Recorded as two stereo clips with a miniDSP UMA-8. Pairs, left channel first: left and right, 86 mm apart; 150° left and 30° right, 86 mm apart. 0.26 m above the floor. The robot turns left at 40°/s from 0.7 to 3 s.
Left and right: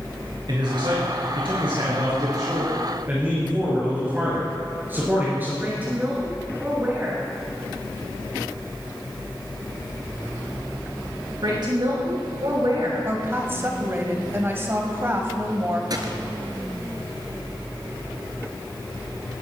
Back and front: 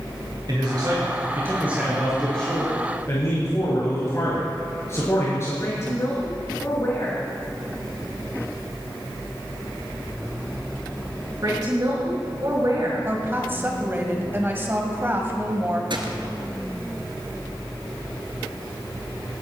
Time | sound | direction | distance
0.5 | a man speaking | 65° right | 4.5 m
5.6 | a woman speaking | 155° right | 3 m
11.4 | a woman speaking | 75° right | 3.5 m
13.1 | a woman speaking | 65° right | 1.7 m
15.9 | a gunshot | 50° right | 1.4 m